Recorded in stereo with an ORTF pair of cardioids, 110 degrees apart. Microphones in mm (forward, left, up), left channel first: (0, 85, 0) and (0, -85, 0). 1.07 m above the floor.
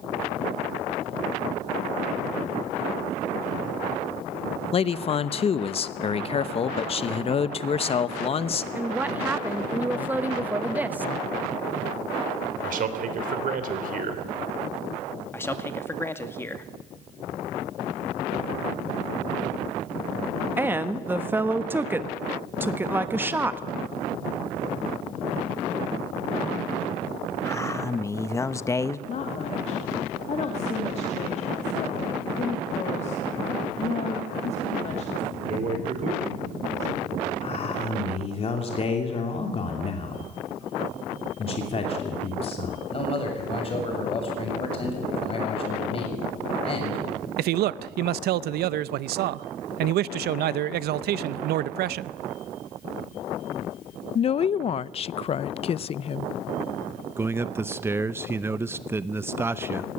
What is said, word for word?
Lady Fawn, too, was very careful, but she had owed to herself once. And what happened when you were floating before the disk? I shall take it for granted here. I shall take it for granted here. And the fellow took it. Took it like a shot. Ah, me, those days. Not much. I don't see much change in the No, quickly. Ah, me, those days are all gone now. And she fetched a deep sigh. No mother could watch over her offspring more tenderly than I watch over me. And if he looked, he must tell to the others what he saw, and he wished to show neither exaltation nor depression. No, you aren't, she cried, kissing him. Going up the stairs, he noticed that Nastasia,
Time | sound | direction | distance
4.7 | a man speaking | 35° left | 1.0 m
8.8 | a woman speaking | 10° right | 1.2 m
12.6 | a man speaking | 55° right | 3.5 m
15.3 | a man speaking | 15° left | 2.0 m
20.6 | a woman speaking | 10° right | 1.3 m
27.4 | a man speaking | 15° left | 0.9 m
29.1 | a woman speaking | 40° left | 2.5 m
35.3 | a man speaking | 45° right | 4 m
37.4 | a man speaking | 35° left | 3 m
42.9 | a man speaking | 35° left | 7 m
47.4 | a man speaking | 70° right | 0.7 m
54.1 | a woman speaking | 35° left | 0.5 m
57.2 | a man speaking | 15° right | 0.7 m